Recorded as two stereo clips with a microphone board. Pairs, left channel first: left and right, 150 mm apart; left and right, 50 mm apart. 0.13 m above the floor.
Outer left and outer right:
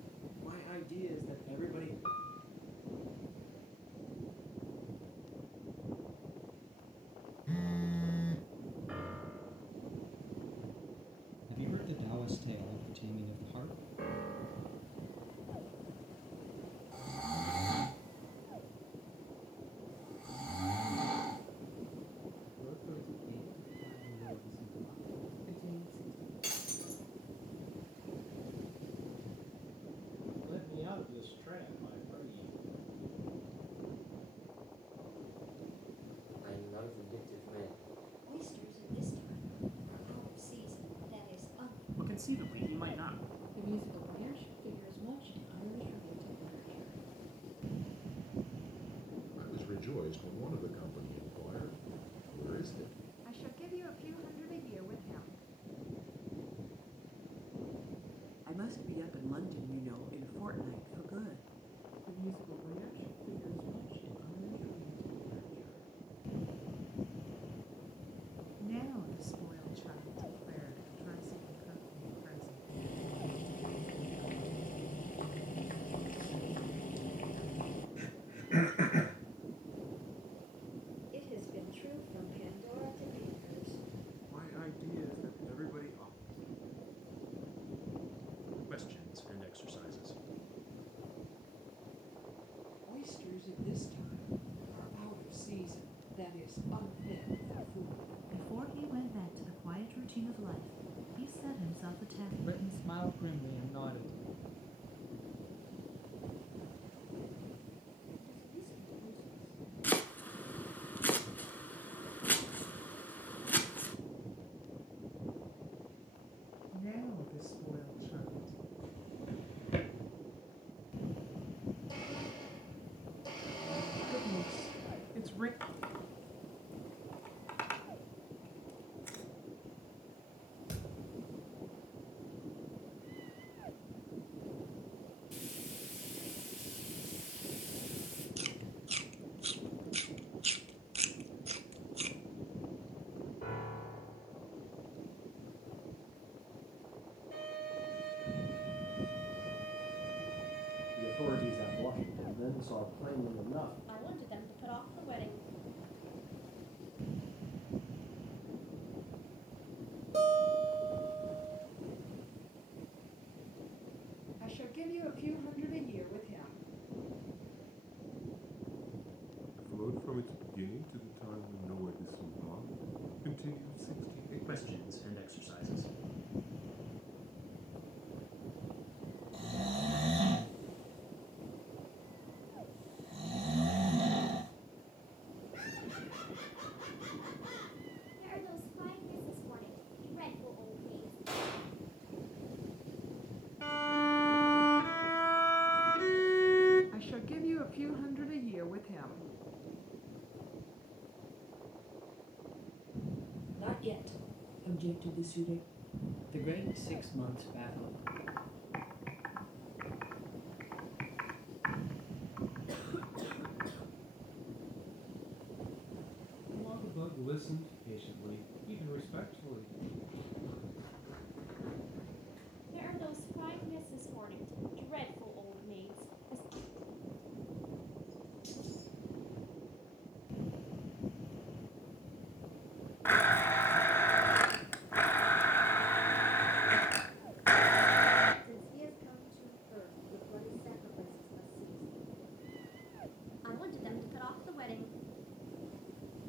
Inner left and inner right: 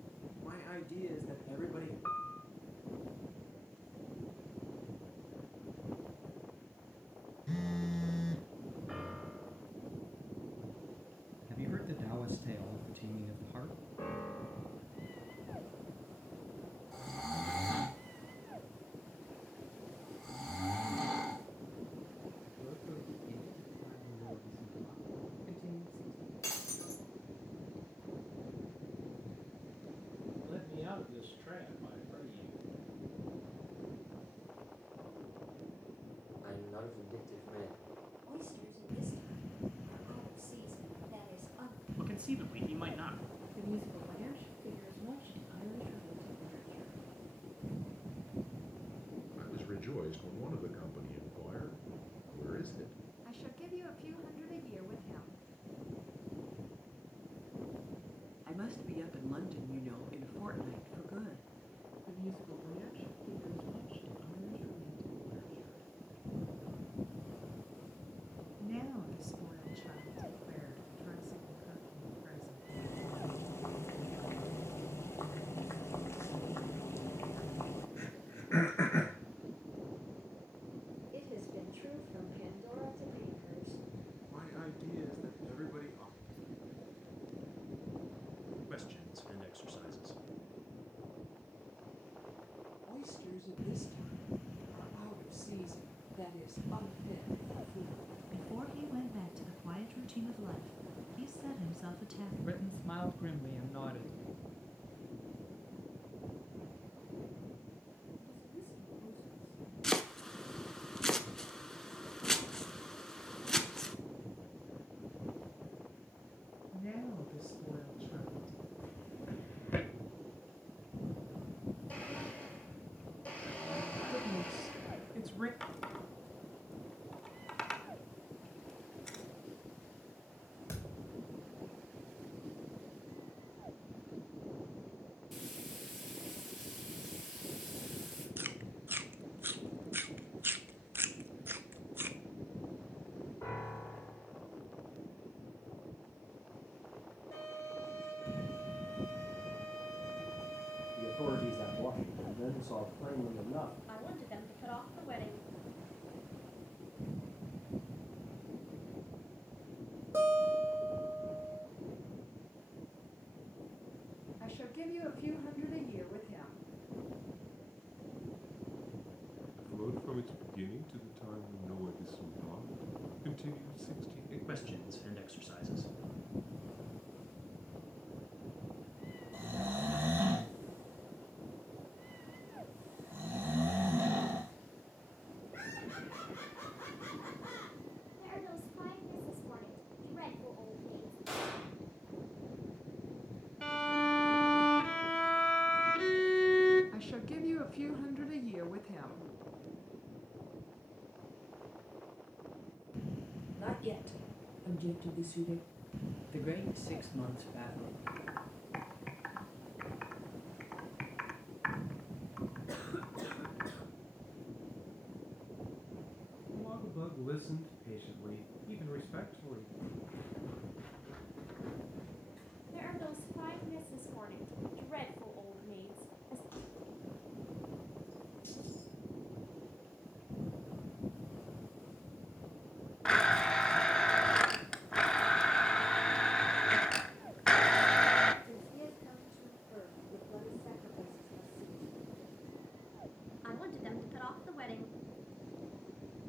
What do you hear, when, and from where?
0.4 s a man speaking: 45° left (ahead or behind), 1.9 m; by 1.9 s 55° left (ahead or behind), 2.5 m
2.0 s a piano: 35° left (ahead or behind), 0.5 m
7.5 s a phone buzzing: 10° left (ahead or behind), 0.6 m
8.9 s a piano: 5° right (ahead or behind), 0.9 m
11.5 s a man speaking: 40° right (ahead or behind), 1.5 m
14.0 s a piano: 75° left (ahead or behind), 4 m
16.9 s snoring: 5° left (ahead or behind), 3.5 m
22.4 s a man speaking: 25° left (ahead or behind), 2.5 m
26.4 s breaking glass: 80° left, 2.5 m
30.5 s a man speaking: 25° right (ahead or behind), 3 m
36.4 s a man speaking: 75° left (ahead or behind), 5 m
38.3 s a woman speaking: 45° right (ahead or behind), 3.5 m
42.0 s a man speaking: 20° right (ahead or behind), 1.2 m
43.6 s a woman speaking: 40° right (ahead or behind), 3 m
49.4 s a man speaking: 30° left (ahead or behind), 1.9 m
53.2 s a woman speaking: 5° left (ahead or behind), 1.1 m
58.5 s a woman speaking: 20° right (ahead or behind), 1.2 m
62.1 s a woman speaking: 20° left (ahead or behind), 2 m
68.6 s a woman speaking: centre (ahead or behind), 1.6 m
72.7 s boiling: 60° left (ahead or behind), 0.6 m
78.0 s throat clearing: 55° left (ahead or behind), 2.5 m
81.1 s a woman speaking: 60° right (ahead or behind), 2.5 m
84.2 s a man speaking: 15° left (ahead or behind), 2.5 m
86.2 s whispering: 5° left (ahead or behind), 1.8 m
88.7 s a man speaking: centre (ahead or behind), 1.9 m
92.9 s a woman speaking: 65° left (ahead or behind), 3 m
98.3 s a woman speaking: 10° right (ahead or behind), 1.2 m
102.5 s a man speaking: 30° left (ahead or behind), 1.3 m
108.2 s a woman speaking: 45° left (ahead or behind), 3.5 m
109.8 s chopping: 10° left (ahead or behind), 0.8 m
116.7 s a woman speaking: 20° left (ahead or behind), 2 m
118.8 s a drawer: 40° left (ahead or behind), 2.0 m
121.9 s a blender: 30° left (ahead or behind), 3 m
124.1 s a woman speaking: 5° right (ahead or behind), 1.5 m
125.6 s a running tap: 15° left (ahead or behind), 1.3 m
130.7 s a thud: 55° left (ahead or behind), 3.5 m
135.3 s frying: centre (ahead or behind), 3 m
138.4 s chewing: 45° right (ahead or behind), 0.5 m
143.4 s a piano: 70° left (ahead or behind), 5 m
147.3 s a violin: 80° left, 4.5 m
151.0 s a man speaking: 75° left (ahead or behind), 4.5 m
153.9 s a woman speaking: 40° left (ahead or behind), 2.5 m
160.1 s a guitar: 45° right (ahead or behind), 2.5 m
164.4 s a woman speaking: 55° left (ahead or behind), 2.5 m
169.6 s a man speaking: 15° left (ahead or behind), 1.2 m
174.5 s a man speaking: 20° left (ahead or behind), 1.4 m
179.3 s snoring: 40° right (ahead or behind), 2 m
185.5 s laughter: 45° left (ahead or behind), 3 m
188.2 s a woman speaking: 65° left (ahead or behind), 4 m
191.3 s a gunshot: centre (ahead or behind), 3.5 m
193.6 s a violin: 15° left (ahead or behind), 0.8 m
196.9 s a woman speaking: 10° left (ahead or behind), 1.1 m
203.6 s a woman speaking: 45° left (ahead or behind), 3 m
206.3 s a man speaking: 50° left (ahead or behind), 2.5 m
208.1 s typing on a keyboard: 10° left (ahead or behind), 0.9 m
212.7 s a cough: 75° left (ahead or behind), 4.5 m
216.5 s a man speaking: 40° left (ahead or behind), 1.3 m
219.8 s footsteps: 50° left (ahead or behind), 1.1 m; by 223.7 s 5° right (ahead or behind), 3 m
222.7 s a woman speaking: 45° left (ahead or behind), 2.5 m
226.5 s keys jangling: 45° left (ahead or behind), 2.5 m
233.1 s a blender: 15° left (ahead or behind), 0.6 m
238.4 s a woman speaking: 75° left (ahead or behind), 5 m
243.4 s a woman speaking: 30° left (ahead or behind), 1.8 m